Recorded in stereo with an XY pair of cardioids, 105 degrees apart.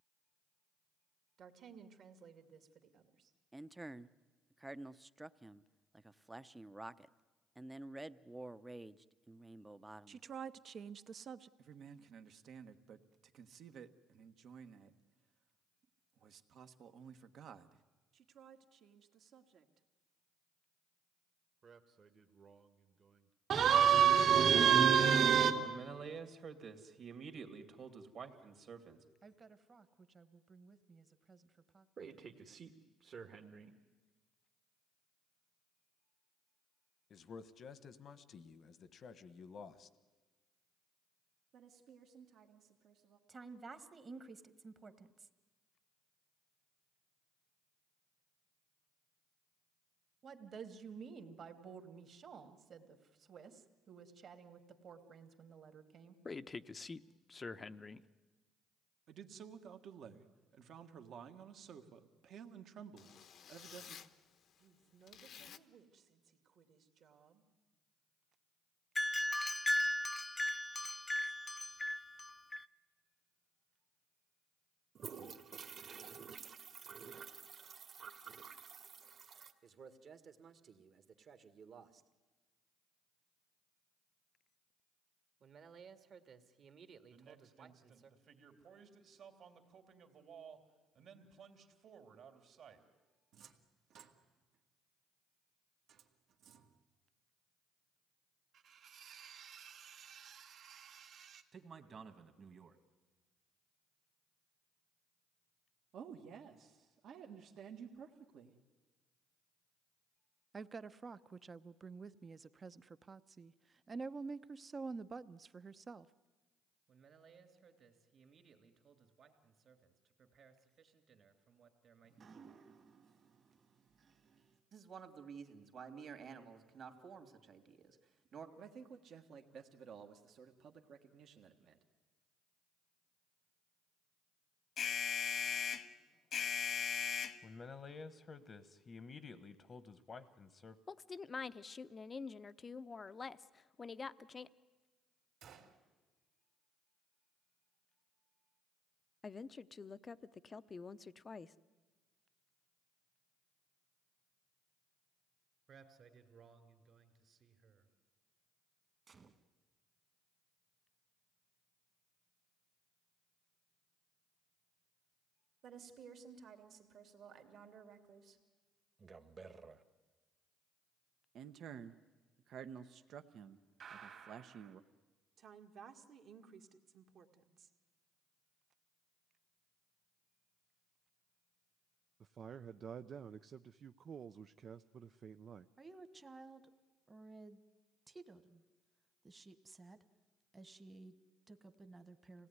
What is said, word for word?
D'Artagnan translated this for the others. In turn, the cardinal struck him like a flashing rocket, and then red war raged in Rainbow Bottom. She tried to change the subject. Every man can understand it, but to conceive it and enjoin it was possible only for God. She tried to change the subject. Perhaps I did wrong in going. When Menelaus heard this, he immediately told his wife and servants, I've got a frock which I will bring with me as a present for Papa. Pray take a seat, Sir Henry. Is worth just as much to you as the treasure you lost. Let us spare some tidings of Percival. Time vastly increased its importance. What does you mean by Bourg-Michon, said the Swiss, who was chatting with the four friends when the letter came. Pray take a seat, Sir Henry. I did so without delay, and found her lying on a sofa, pale and trembling, evidently... He's noticed a witch since he quit his job. Is worth just as much to you as the treasure you lost. When Menelaus heard this, he immediately the told his wife and servants. The figure poised itself on the coping of the wall and then plunged forward out of sight. Take Mike Donovan of New York. Oh, yes. I understand you perfectly. I've got a frock which I will bring with me as a present for Patsy, and I will make her sew on the buttons for herself. When Menelaus heard this, he immediately told his wife and servants to prepare sufficient dinner from what there might be. This is one of the reasons why mere animals cannot form such ideas, nor I think what Jeff liked best of it all was the sort of public recognition that it meant. When Menelaus heard this, he immediately told his wife and servants. Folks didn't mind his shooting an engine or two, more or less, when he got the chance. I ventured to look up at the Kelpie once or twice. Perhaps I did wrong in going to see her. Let us spear some tidings, said Percival, at yonder recluse. Gamberra. In turn, the cardinal struck him like a flashing ro- Time vastly increased its importance. The fire had died down except a few coals which cast but a faint light. Are you a child or a teetotum? The sheep said, as she took up another pair of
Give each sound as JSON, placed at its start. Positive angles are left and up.
{"t": 1.4, "sound": "a woman speaking", "azimuth_deg": -60, "distance_m": 2.5}
{"t": 3.5, "sound": "a man speaking", "azimuth_deg": -10, "distance_m": 0.7}
{"t": 10.1, "sound": "a woman speaking", "azimuth_deg": -50, "distance_m": 0.9}
{"t": 11.6, "sound": "a man speaking", "azimuth_deg": -65, "distance_m": 1.3}
{"t": 18.1, "sound": "a woman speaking", "azimuth_deg": -65, "distance_m": 2.0}
{"t": 21.6, "sound": "a man speaking", "azimuth_deg": -40, "distance_m": 1.6}
{"t": 23.5, "sound": "a siren", "azimuth_deg": -70, "distance_m": 2.5}
{"t": 25.6, "sound": "a man speaking", "azimuth_deg": -55, "distance_m": 2.5}
{"t": 29.2, "sound": "a woman speaking", "azimuth_deg": -35, "distance_m": 1.5}
{"t": 32.0, "sound": "a man speaking", "azimuth_deg": -45, "distance_m": 1.6}
{"t": 37.1, "sound": "a man speaking", "azimuth_deg": 55, "distance_m": 1.2}
{"t": 41.5, "sound": "a woman speaking", "azimuth_deg": -70, "distance_m": 2.0}
{"t": 43.3, "sound": "a woman speaking", "azimuth_deg": -35, "distance_m": 1.5}
{"t": 50.2, "sound": "a woman speaking", "azimuth_deg": -50, "distance_m": 2.5}
{"t": 56.2, "sound": "a man speaking", "azimuth_deg": 25, "distance_m": 0.7}
{"t": 59.1, "sound": "a man speaking", "azimuth_deg": -65, "distance_m": 1.7}
{"t": 63.0, "sound": "a zipper", "azimuth_deg": 60, "distance_m": 1.0}
{"t": 64.6, "sound": "a woman speaking", "azimuth_deg": -60, "distance_m": 2.5}
{"t": 69.0, "sound": "a doorbell", "azimuth_deg": 15, "distance_m": 0.7}
{"t": 75.0, "sound": "a toilet flushing", "azimuth_deg": -50, "distance_m": 1.9}
{"t": 79.6, "sound": "a man speaking", "azimuth_deg": -55, "distance_m": 1.8}
{"t": 85.4, "sound": "a man speaking", "azimuth_deg": -50, "distance_m": 1.9}
{"t": 87.1, "sound": "a man speaking", "azimuth_deg": -60, "distance_m": 3.0}
{"t": 93.3, "sound": "a cupboard door", "azimuth_deg": -70, "distance_m": 1.9}
{"t": 98.5, "sound": "cutlery clinking", "azimuth_deg": -65, "distance_m": 1.6}
{"t": 101.5, "sound": "a man speaking", "azimuth_deg": -45, "distance_m": 2.0}
{"t": 105.9, "sound": "a woman speaking", "azimuth_deg": -65, "distance_m": 1.8}
{"t": 110.5, "sound": "a woman speaking", "azimuth_deg": -30, "distance_m": 0.8}
{"t": 116.9, "sound": "a man speaking", "azimuth_deg": -50, "distance_m": 3.0}
{"t": 122.0, "sound": "dripping", "azimuth_deg": -45, "distance_m": 2.0}
{"t": 124.7, "sound": "a man speaking", "azimuth_deg": -55, "distance_m": 2.5}
{"t": 128.6, "sound": "a man speaking", "azimuth_deg": -65, "distance_m": 1.6}
{"t": 134.8, "sound": "an alarm", "azimuth_deg": 55, "distance_m": 1.2}
{"t": 137.4, "sound": "a man speaking", "azimuth_deg": 35, "distance_m": 1.1}
{"t": 140.9, "sound": "a woman speaking", "azimuth_deg": 30, "distance_m": 0.7}
{"t": 145.4, "sound": "a gunshot", "azimuth_deg": -65, "distance_m": 3.0}
{"t": 149.2, "sound": "a woman speaking", "azimuth_deg": 30, "distance_m": 0.7}
{"t": 155.7, "sound": "a man speaking", "azimuth_deg": -50, "distance_m": 3.0}
{"t": 159.1, "sound": "a gunshot", "azimuth_deg": -35, "distance_m": 1.7}
{"t": 165.6, "sound": "a woman speaking", "azimuth_deg": -60, "distance_m": 2.5}
{"t": 169.0, "sound": "a man speaking", "azimuth_deg": -35, "distance_m": 1.4}
{"t": 171.3, "sound": "a man speaking", "azimuth_deg": -60, "distance_m": 0.8}
{"t": 173.8, "sound": "a gunshot", "azimuth_deg": -55, "distance_m": 2.5}
{"t": 175.4, "sound": "a woman speaking", "azimuth_deg": -60, "distance_m": 2.0}
{"t": 182.2, "sound": "a man speaking", "azimuth_deg": -45, "distance_m": 0.5}
{"t": 185.8, "sound": "a woman speaking", "azimuth_deg": -20, "distance_m": 1.4}